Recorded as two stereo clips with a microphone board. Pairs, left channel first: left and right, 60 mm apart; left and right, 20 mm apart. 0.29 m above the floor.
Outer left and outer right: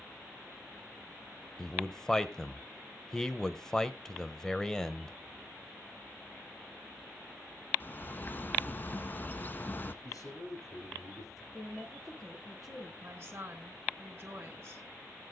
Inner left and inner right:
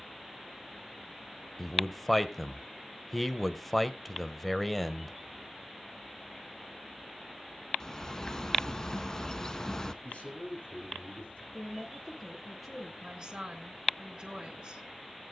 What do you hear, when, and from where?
1.6 s a man speaking: 10° left (ahead or behind), 1.1 m
7.8 s a bird: 30° left (ahead or behind), 1.0 m
10.0 s a man speaking: 70° left (ahead or behind), 5 m
11.5 s a woman speaking: 5° right (ahead or behind), 8.5 m
13.0 s a woman speaking: 45° right (ahead or behind), 3 m